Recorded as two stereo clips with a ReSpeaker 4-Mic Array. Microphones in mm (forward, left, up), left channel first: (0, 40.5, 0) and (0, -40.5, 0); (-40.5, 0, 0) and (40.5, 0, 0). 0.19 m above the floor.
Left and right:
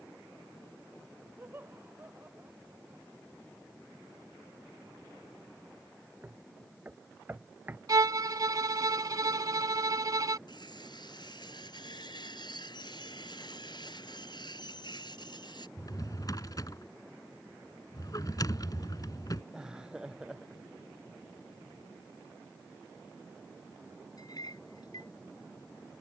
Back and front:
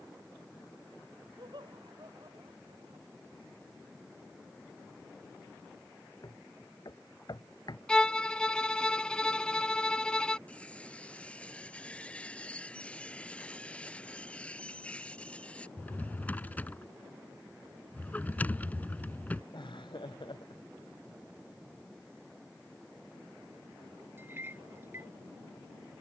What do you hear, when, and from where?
1.4 s laughter: 25° right
6.2 s knocking: 155° right
7.9 s a violin: 105° right
10.5 s cutlery clinking: 105° left
15.8 s a drawer: 115° left
19.5 s laughter: 170° right
24.2 s a clink: 60° left